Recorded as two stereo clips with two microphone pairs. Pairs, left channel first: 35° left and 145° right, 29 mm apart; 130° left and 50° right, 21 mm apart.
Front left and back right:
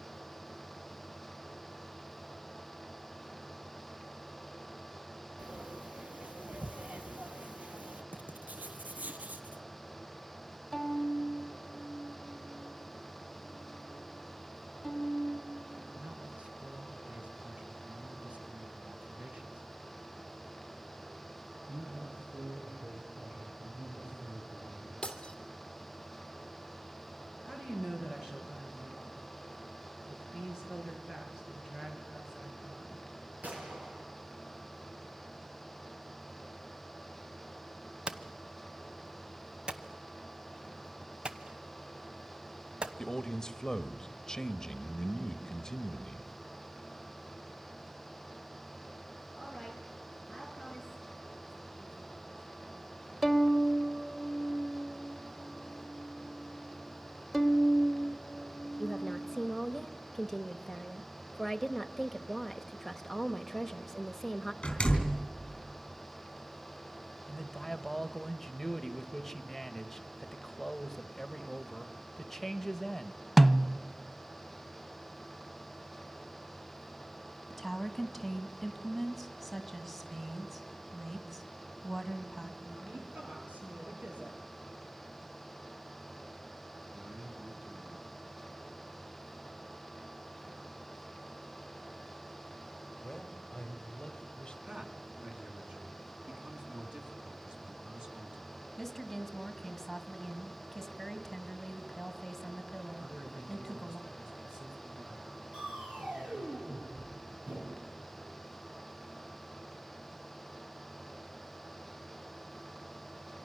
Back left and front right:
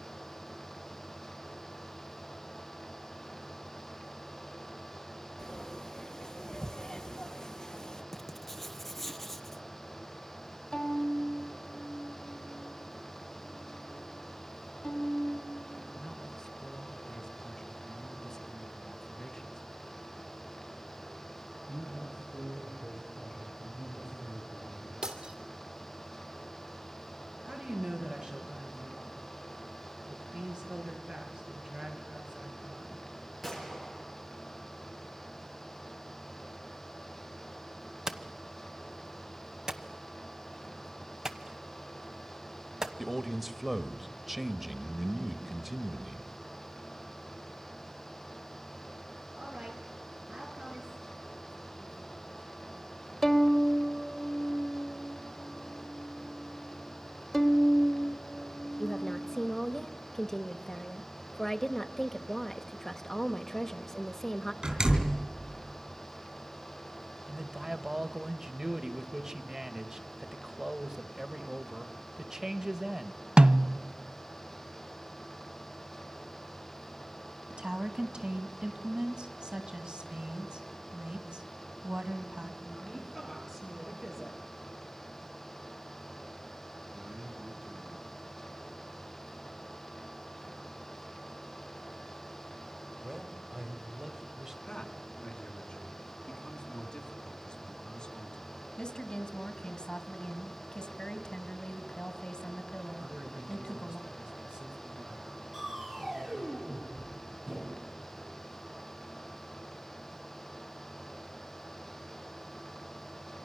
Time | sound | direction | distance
5.4 | frying | 175° right | 1.6 m
8.1 | writing | 155° right | 1.5 m
10.7 | a violin | 115° left | 2 m
15.9 | a man speaking | 175° right | 1.7 m
21.7 | a man speaking | 130° right | 8 m
25.0 | breaking glass | 30° right | 3 m
27.4 | a woman speaking | 80° right | 5 m
33.4 | a gunshot | 145° right | 7 m
38.1 | hammering | 105° right | 1.1 m
43.0 | a man speaking | 25° left | 0.9 m
49.3 | a woman speaking | 65° right | 6 m
53.2 | a violin | 120° left | 1.1 m
58.8 | a woman speaking | 125° left | 1.0 m
64.6 | a door slam | 20° right | 3.5 m
67.3 | a man speaking | 45° right | 1.0 m
73.4 | a snare drum | 60° right | 0.5 m
77.5 | a woman speaking | 55° right | 2 m
82.6 | a woman speaking | 130° right | 6.5 m
86.9 | a man speaking | 90° right | 3 m
93.0 | a man speaking | 5° right | 1.5 m
94.7 | a man speaking | 165° left | 3.5 m
98.8 | a woman speaking | 115° left | 2 m
103.0 | a man speaking | 75° right | 4 m
105.5 | crushing | 115° right | 7 m